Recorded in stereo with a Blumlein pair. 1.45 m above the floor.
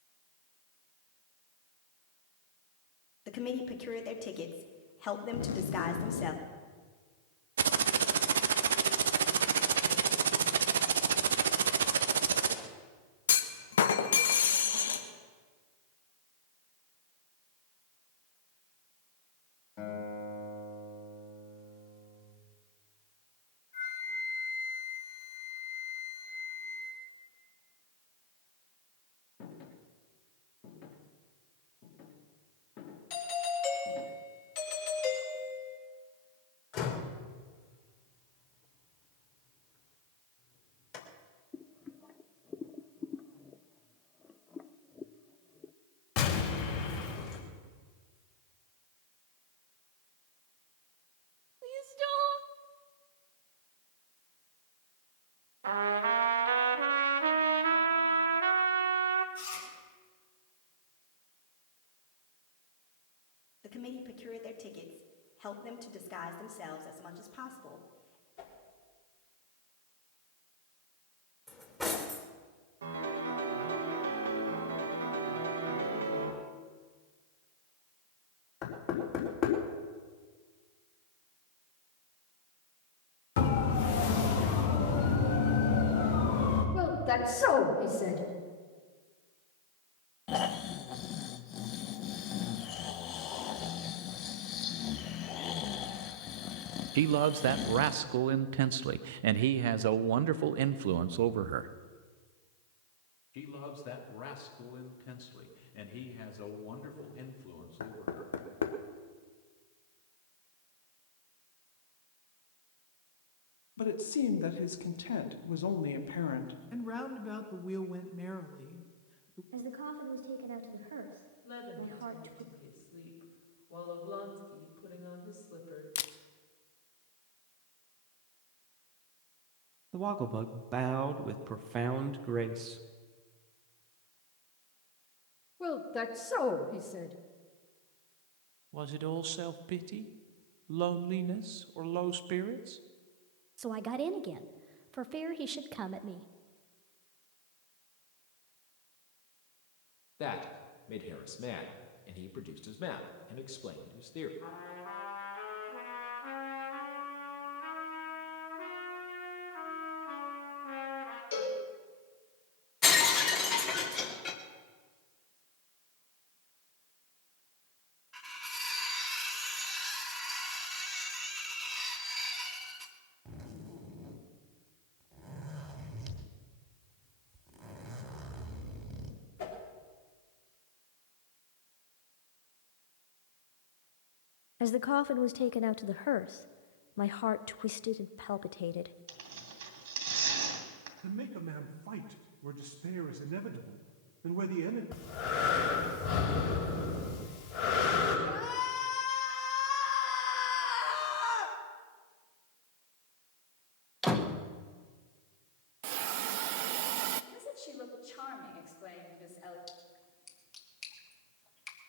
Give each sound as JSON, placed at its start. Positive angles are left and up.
{"t": 3.3, "sound": "a woman speaking", "azimuth_deg": 35, "distance_m": 2.5}
{"t": 5.3, "sound": "a zipper", "azimuth_deg": 70, "distance_m": 1.0}
{"t": 7.6, "sound": "typing on a keyboard", "azimuth_deg": -65, "distance_m": 0.8}
{"t": 13.3, "sound": "a clunk", "azimuth_deg": 65, "distance_m": 0.9}
{"t": 19.8, "sound": "a guitar", "azimuth_deg": 40, "distance_m": 5.5}
{"t": 23.7, "sound": "a flute", "azimuth_deg": 70, "distance_m": 6.5}
{"t": 29.4, "sound": "footsteps", "azimuth_deg": 40, "distance_m": 5.5}
{"t": 33.1, "sound": "a doorbell", "azimuth_deg": 45, "distance_m": 6.0}
{"t": 36.7, "sound": "a door slam", "azimuth_deg": 40, "distance_m": 3.0}
{"t": 41.5, "sound": "boiling", "azimuth_deg": 15, "distance_m": 0.6}
{"t": 46.2, "sound": "an explosion", "azimuth_deg": 40, "distance_m": 5.0}
{"t": 51.6, "sound": "crying", "azimuth_deg": -40, "distance_m": 0.6}
{"t": 55.6, "sound": "a trumpet", "azimuth_deg": -65, "distance_m": 0.9}
{"t": 59.4, "sound": "chewing", "azimuth_deg": 65, "distance_m": 4.5}
{"t": 63.6, "sound": "a woman speaking", "azimuth_deg": 35, "distance_m": 3.5}
{"t": 68.4, "sound": "a whoosh", "azimuth_deg": 50, "distance_m": 4.5}
{"t": 71.5, "sound": "cutlery clinking", "azimuth_deg": 5, "distance_m": 3.0}
{"t": 72.8, "sound": "a piano", "azimuth_deg": -70, "distance_m": 1.9}
{"t": 78.6, "sound": "knocking", "azimuth_deg": 35, "distance_m": 4.0}
{"t": 83.4, "sound": "a siren", "azimuth_deg": 60, "distance_m": 3.0}
{"t": 86.7, "sound": "a woman speaking", "azimuth_deg": 45, "distance_m": 4.0}
{"t": 90.3, "sound": "snoring", "azimuth_deg": 35, "distance_m": 0.9}
{"t": 97.0, "sound": "a man speaking", "azimuth_deg": -55, "distance_m": 0.7}
{"t": 103.3, "sound": "a man speaking", "azimuth_deg": 50, "distance_m": 3.0}
{"t": 107.8, "sound": "knocking", "azimuth_deg": 70, "distance_m": 1.1}
{"t": 113.8, "sound": "a woman speaking", "azimuth_deg": 65, "distance_m": 1.3}
{"t": 116.7, "sound": "a woman speaking", "azimuth_deg": 5, "distance_m": 2.0}
{"t": 119.5, "sound": "a woman speaking", "azimuth_deg": -65, "distance_m": 2.0}
{"t": 121.4, "sound": "a woman speaking", "azimuth_deg": 60, "distance_m": 5.0}
{"t": 126.0, "sound": "a camera shutter", "azimuth_deg": 55, "distance_m": 0.5}
{"t": 129.9, "sound": "a man speaking", "azimuth_deg": -30, "distance_m": 1.1}
{"t": 135.6, "sound": "a woman speaking", "azimuth_deg": 15, "distance_m": 2.0}
{"t": 138.7, "sound": "a woman speaking", "azimuth_deg": -50, "distance_m": 1.0}
{"t": 143.6, "sound": "a woman speaking", "azimuth_deg": -25, "distance_m": 1.1}
{"t": 150.2, "sound": "a man speaking", "azimuth_deg": 45, "distance_m": 1.6}
{"t": 154.4, "sound": "a trumpet", "azimuth_deg": 50, "distance_m": 5.5}
{"t": 161.3, "sound": "a cowbell", "azimuth_deg": 70, "distance_m": 4.0}
{"t": 162.8, "sound": "breaking glass", "azimuth_deg": 25, "distance_m": 2.5}
{"t": 168.1, "sound": "cutlery clinking", "azimuth_deg": 0, "distance_m": 2.0}
{"t": 173.2, "sound": "a zipper", "azimuth_deg": -20, "distance_m": 2.5}
{"t": 179.4, "sound": "a whoosh", "azimuth_deg": 60, "distance_m": 3.5}
{"t": 184.6, "sound": "a woman speaking", "azimuth_deg": 55, "distance_m": 0.6}
{"t": 189.1, "sound": "tearing paper", "azimuth_deg": -55, "distance_m": 2.5}
{"t": 191.0, "sound": "a man speaking", "azimuth_deg": -60, "distance_m": 1.1}
{"t": 194.9, "sound": "breathing", "azimuth_deg": 45, "distance_m": 6.5}
{"t": 198.3, "sound": "a shout", "azimuth_deg": 35, "distance_m": 4.5}
{"t": 204.0, "sound": "a door slam", "azimuth_deg": 0, "distance_m": 1.9}
{"t": 205.8, "sound": "a hiss", "azimuth_deg": -50, "distance_m": 0.6}
{"t": 207.3, "sound": "a woman speaking", "azimuth_deg": 45, "distance_m": 6.0}
{"t": 209.7, "sound": "a splash", "azimuth_deg": 20, "distance_m": 2.5}